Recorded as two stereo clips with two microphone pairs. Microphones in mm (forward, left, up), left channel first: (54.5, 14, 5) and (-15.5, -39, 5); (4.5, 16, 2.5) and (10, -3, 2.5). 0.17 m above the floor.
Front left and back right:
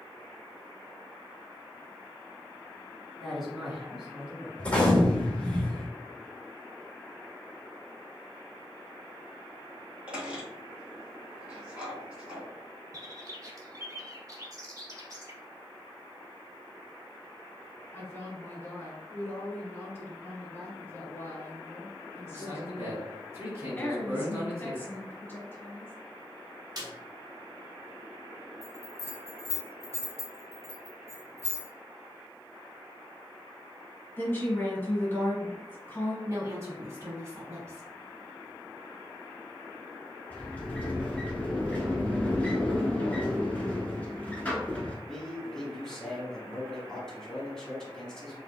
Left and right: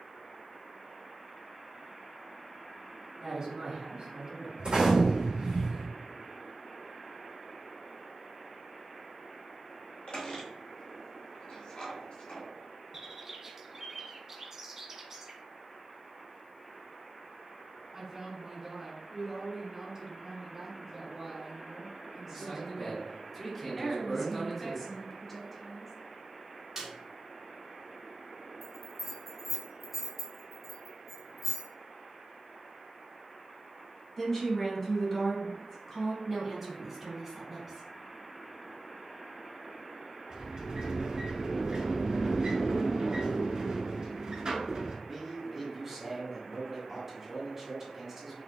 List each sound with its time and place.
3.2 s a woman speaking: 50° right, 1.6 m; by 4.5 s 70° right, 2 m
4.6 s a gunshot: 40° right, 2 m
10.1 s a squeak: 140° left, 1.9 m
12.9 s a bird: 130° right, 0.7 m
17.9 s a woman speaking: 10° right, 1.3 m
22.3 s a man speaking: 175° right, 1.6 m
23.8 s a woman speaking: 30° left, 1.1 m
26.8 s a snare drum: 125° right, 1.3 m
28.6 s a bell: 155° right, 1.9 m
34.2 s a woman speaking: 55° left, 1.6 m
36.2 s a woman speaking: 125° right, 1.8 m
40.3 s a sliding door: 35° right, 1.2 m
45.0 s a man speaking: 35° right, 1.3 m